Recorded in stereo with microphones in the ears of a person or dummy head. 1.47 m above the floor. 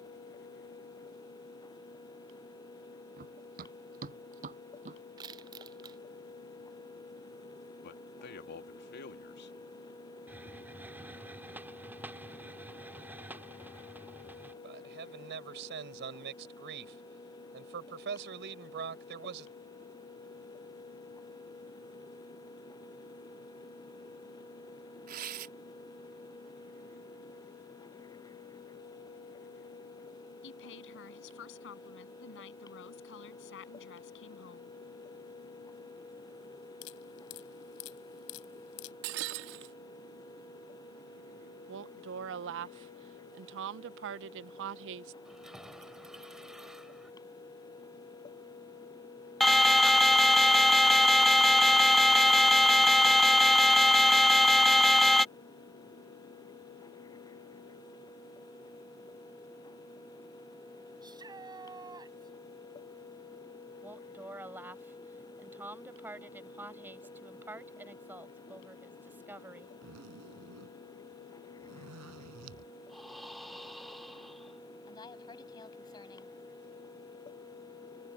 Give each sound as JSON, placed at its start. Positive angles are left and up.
{"t": 3.2, "sound": "running footsteps", "side_deg": -45}
{"t": 5.2, "sound": "crushing", "side_deg": -20}
{"t": 7.8, "sound": "a man speaking", "side_deg": 55}
{"t": 10.3, "sound": "a hiss", "side_deg": -10}
{"t": 14.6, "sound": "a man speaking", "side_deg": -55}
{"t": 25.1, "sound": "tearing paper", "side_deg": -45}
{"t": 30.4, "sound": "a woman speaking", "side_deg": 65}
{"t": 36.8, "sound": "dripping", "side_deg": 60}
{"t": 39.0, "sound": "breaking glass", "side_deg": -50}
{"t": 41.7, "sound": "a woman speaking", "side_deg": -60}
{"t": 45.2, "sound": "keys jangling", "side_deg": 0}
{"t": 49.4, "sound": "an alarm", "side_deg": 0}
{"t": 61.0, "sound": "a shout", "side_deg": -20}
{"t": 63.8, "sound": "a woman speaking", "side_deg": -10}
{"t": 69.8, "sound": "a zipper", "side_deg": -85}
{"t": 72.9, "sound": "breathing", "side_deg": 0}
{"t": 74.9, "sound": "a woman speaking", "side_deg": 20}